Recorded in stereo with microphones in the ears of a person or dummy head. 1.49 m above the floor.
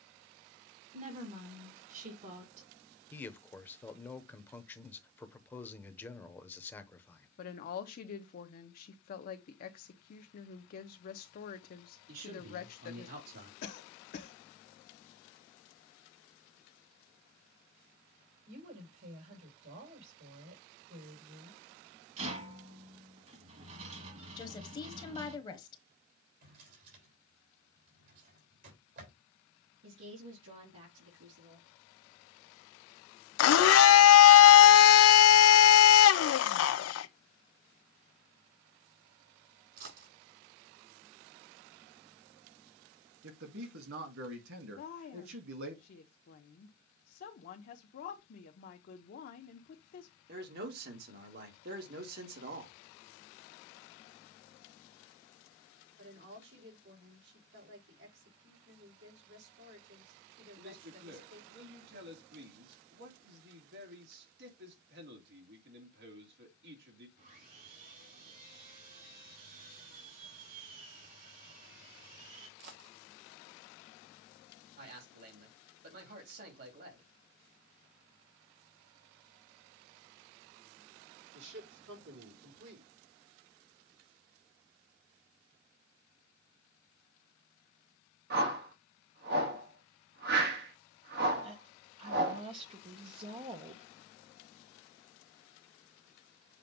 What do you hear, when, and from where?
0.9 s a woman speaking: 50° right (ahead or behind), 1.9 m
3.1 s a man speaking: 10° left (ahead or behind), 1.1 m
7.4 s a woman speaking: 50° left (ahead or behind), 0.9 m
12.1 s a man speaking: 60° right (ahead or behind), 4 m
13.6 s a cough: 60° left (ahead or behind), 1.1 m
18.5 s a woman speaking: 75° right (ahead or behind), 5.5 m
22.2 s a rattle: 45° right (ahead or behind), 2.5 m
24.4 s a woman speaking: 25° left (ahead or behind), 1.2 m
26.4 s a drawer: 65° right (ahead or behind), 3.5 m
29.8 s a woman speaking: 90° right, 4 m
33.4 s a blender: 85° left, 0.6 m
39.8 s a dropped coin: 65° right (ahead or behind), 5.5 m
43.2 s a man speaking: 75° right (ahead or behind), 1.9 m
44.8 s a woman speaking: 50° left (ahead or behind), 1.3 m
50.3 s a man speaking: 65° right (ahead or behind), 2.5 m
56.0 s a woman speaking: 75° right (ahead or behind), 4 m
60.4 s a man speaking: 70° right (ahead or behind), 2.5 m
67.2 s sawing: 60° right (ahead or behind), 3.5 m
72.6 s a dropped coin: 60° right (ahead or behind), 1.6 m
74.8 s a man speaking: 60° right (ahead or behind), 3.5 m
81.3 s a man speaking: 80° right, 5 m
88.3 s a whoosh: 70° right (ahead or behind), 2 m
91.4 s a woman speaking: 40° right (ahead or behind), 1.0 m